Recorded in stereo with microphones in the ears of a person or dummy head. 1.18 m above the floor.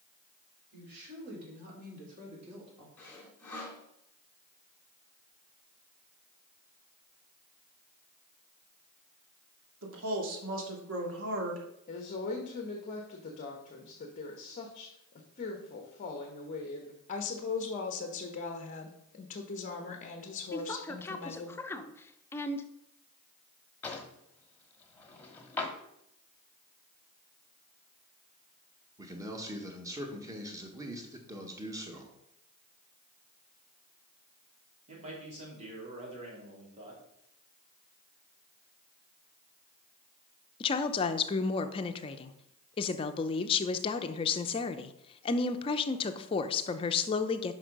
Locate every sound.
0.7 s a woman speaking: 60° right (ahead or behind), 4.5 m; by 2.9 s 35° right (ahead or behind), 2.5 m
3.0 s sawing: 15° left (ahead or behind), 3 m
9.8 s a woman speaking: 80° right, 2.5 m
11.9 s a woman speaking: 45° left (ahead or behind), 1.2 m
17.1 s a woman speaking: 45° left (ahead or behind), 1.2 m
20.5 s a woman speaking: 10° left (ahead or behind), 0.8 m
23.8 s a drawer: 10° left (ahead or behind), 1.3 m
29.0 s a man speaking: 25° right (ahead or behind), 1.7 m
34.9 s a man speaking: 35° right (ahead or behind), 3 m
40.6 s a woman speaking: 25° left (ahead or behind), 0.7 m